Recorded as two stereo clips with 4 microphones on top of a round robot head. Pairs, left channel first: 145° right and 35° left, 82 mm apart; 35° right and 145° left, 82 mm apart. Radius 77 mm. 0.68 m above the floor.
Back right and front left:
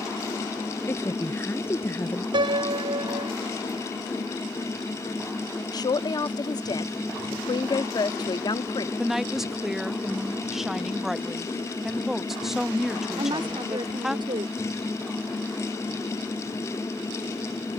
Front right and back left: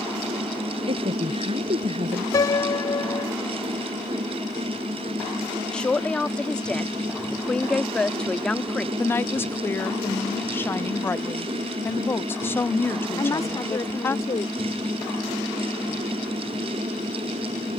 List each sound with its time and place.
0.9 s a woman speaking: 150° left
2.3 s a piano: 15° left
5.7 s a man speaking: 115° right
9.0 s a woman speaking: 45° right
13.2 s a woman speaking: 10° left